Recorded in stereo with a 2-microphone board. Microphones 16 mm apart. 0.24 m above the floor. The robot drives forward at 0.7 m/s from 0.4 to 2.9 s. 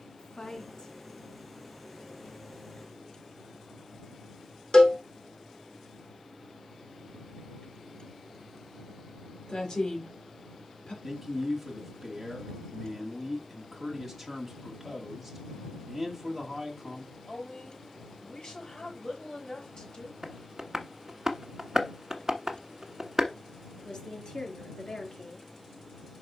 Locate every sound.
0.2 s a woman speaking: 55° left (ahead or behind), 2 m; by 0.9 s 50° left (ahead or behind), 2.5 m
4.7 s a cowbell: 85° left, 2.5 m
9.5 s a woman speaking: 70° left (ahead or behind), 3 m
11.0 s a man speaking: centre (ahead or behind), 2 m
17.3 s a woman speaking: 70° left (ahead or behind), 5.5 m
20.2 s tapping: 30° right (ahead or behind), 1.2 m
23.8 s a woman speaking: 70° left (ahead or behind), 3.5 m